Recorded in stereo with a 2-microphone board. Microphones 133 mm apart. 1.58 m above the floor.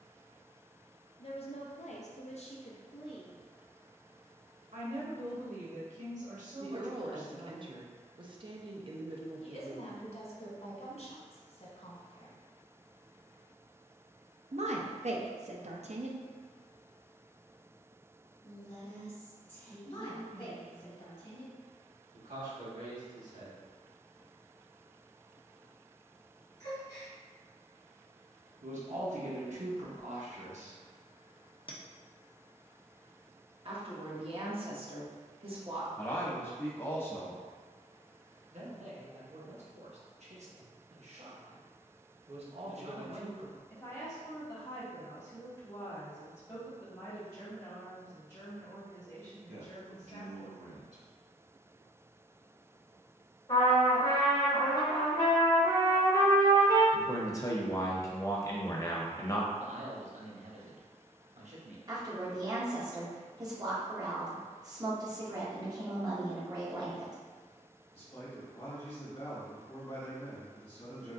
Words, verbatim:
There was no place to which she could flee. I never will believe that kings are so much worse. The Earl of Devonshire was standing in the middle of the room. He is a man who does good by gunshots, said Combeferre. My faith, said D'Artagnan. Let us take my faith, said D'Artagnan. Lukashka raised his head. It was altogether too preposterous. Afterward, the ancestor, his wife. But I will speak also. Then they, at Bordeaux's horse, chased him and shot at him. It was altogether too preposterous. If I asked one of the highbrows who looked wise and spoke of the might of German arms and German organization and yes, German staff. I'm going to tell you why you can walk anywhere now and not. The isle was uninhabited. On shipmates. Afterward, the ancestor, his flock corralled, smoked a cigarette and became a mummy in a gray blanket. Despite the prodigies of valor performed by their men, the son of General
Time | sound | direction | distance
1.2 | a woman speaking | 45° left (ahead or behind) | 0.7 m
4.7 | a woman speaking | 75° right (ahead or behind) | 1.3 m
6.6 | a woman speaking | 40° right (ahead or behind) | 0.5 m
9.4 | a woman speaking | 55° left (ahead or behind) | 1.0 m
14.5 | a woman speaking | 60° right (ahead or behind) | 0.6 m
18.4 | a woman speaking | 25° left (ahead or behind) | 1.6 m
19.9 | a woman speaking | 35° left (ahead or behind) | 1.4 m
22.1 | a man speaking | 80° right | 1.9 m
26.6 | a gasp | 30° left (ahead or behind) | 1.3 m
28.6 | a man speaking | 70° right (ahead or behind) | 0.9 m
31.7 | a clink | 40° left (ahead or behind) | 0.5 m
33.6 | a woman speaking | 45° right (ahead or behind) | 1.0 m
36.0 | a man speaking | 25° left (ahead or behind) | 0.6 m
38.5 | a man speaking | 60° right (ahead or behind) | 0.9 m
42.3 | a man speaking | 55° right (ahead or behind) | 0.8 m
43.7 | a woman speaking | 20° left (ahead or behind) | 1.1 m
49.5 | a man speaking | 65° right (ahead or behind) | 1.3 m
53.5 | a trumpet | 35° left (ahead or behind) | 1.3 m
56.9 | a man speaking | 25° left (ahead or behind) | 0.7 m
59.6 | a man speaking | 65° right (ahead or behind) | 1.0 m
61.9 | a woman speaking | 30° right (ahead or behind) | 1.0 m
67.9 | a man speaking | 40° left (ahead or behind) | 1.2 m